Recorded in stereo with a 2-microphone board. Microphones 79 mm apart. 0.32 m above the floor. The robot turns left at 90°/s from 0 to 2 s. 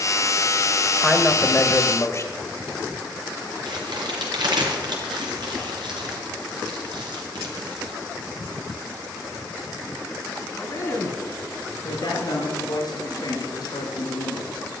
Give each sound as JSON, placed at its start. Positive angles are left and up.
{"t": 1.0, "sound": "a man speaking", "azimuth_deg": 180, "distance_m": 1.3}
{"t": 3.6, "sound": "a crack", "side_deg": -70, "distance_m": 3.5}
{"t": 10.5, "sound": "a man speaking", "side_deg": 30, "distance_m": 3.0}
{"t": 11.8, "sound": "a woman speaking", "side_deg": 55, "distance_m": 4.0}